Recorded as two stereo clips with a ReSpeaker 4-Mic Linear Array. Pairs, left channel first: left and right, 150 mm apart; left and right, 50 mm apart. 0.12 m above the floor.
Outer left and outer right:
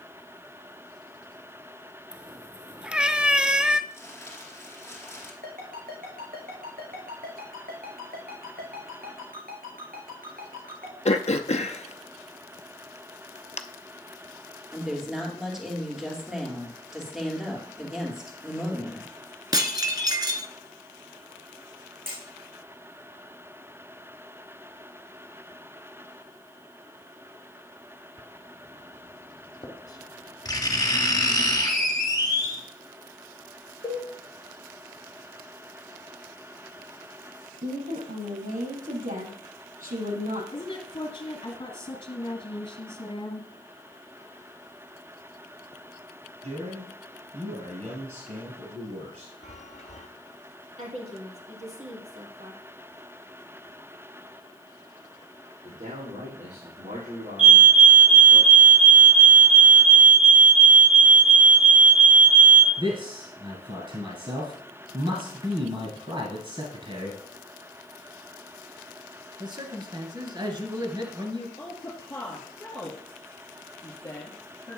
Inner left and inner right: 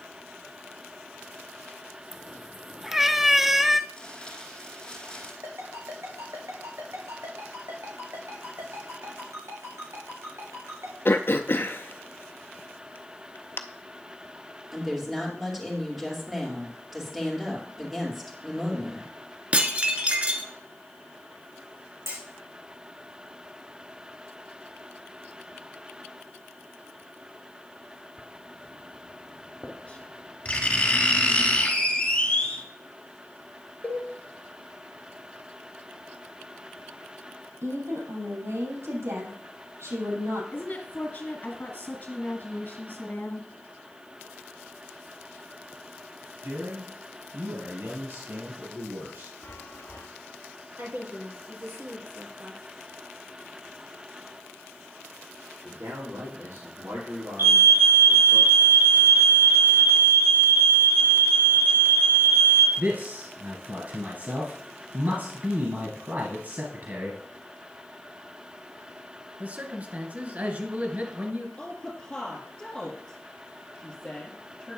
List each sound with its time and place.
2.1 s a cat meowing: 5° right (ahead or behind), 0.5 m
3.9 s crumpling: 15° left (ahead or behind), 2.5 m
5.4 s a ringtone: 75° right (ahead or behind), 3.5 m
11.1 s throat clearing: 45° left (ahead or behind), 0.6 m
14.7 s a woman speaking: 5° right (ahead or behind), 3 m
19.5 s dishes clattering: 25° right (ahead or behind), 1.0 m
22.1 s hammering: 80° right, 6.5 m
28.2 s writing: 25° left (ahead or behind), 1.6 m
33.8 s a cowbell: 30° left (ahead or behind), 1.1 m
37.6 s a woman speaking: 70° right (ahead or behind), 4 m
40.5 s a woman speaking: 35° left (ahead or behind), 1.7 m
46.4 s a man speaking: 55° right (ahead or behind), 2.5 m
49.4 s a chime: 50° left (ahead or behind), 0.9 m
50.8 s a woman speaking: 45° right (ahead or behind), 2.5 m
55.6 s a man speaking: 65° right (ahead or behind), 5 m
57.4 s a fire alarm: 60° right (ahead or behind), 5 m
62.8 s a man speaking: 40° right (ahead or behind), 1.7 m
69.4 s a man speaking: 30° right (ahead or behind), 1.6 m
71.6 s a woman speaking: 25° left (ahead or behind), 2 m